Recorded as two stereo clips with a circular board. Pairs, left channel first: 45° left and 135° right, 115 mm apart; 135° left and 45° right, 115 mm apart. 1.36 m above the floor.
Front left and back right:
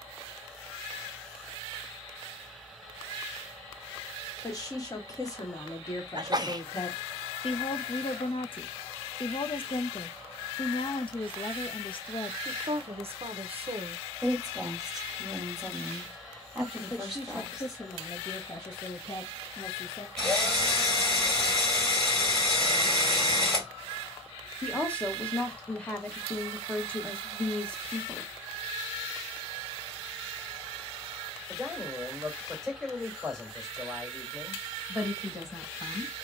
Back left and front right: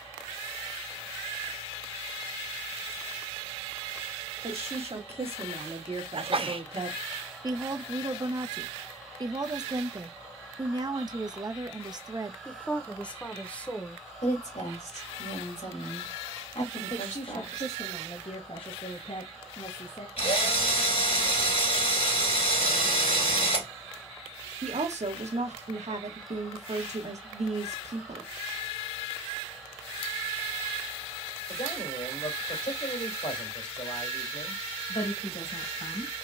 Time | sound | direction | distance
4.4 | a woman speaking | 15° right | 1.2 m
6.1 | a sneeze | 80° right | 0.6 m
7.4 | a woman speaking | 10° left | 0.5 m
12.4 | a woman speaking | 150° right | 0.5 m
14.2 | a woman speaking | 140° left | 2.0 m
16.9 | a woman speaking | 100° left | 0.7 m
20.2 | a drill | 130° left | 2.5 m
24.6 | a woman speaking | 35° right | 1.0 m
31.5 | a man speaking | 130° left | 2.5 m
34.9 | a woman speaking | 135° left | 2.5 m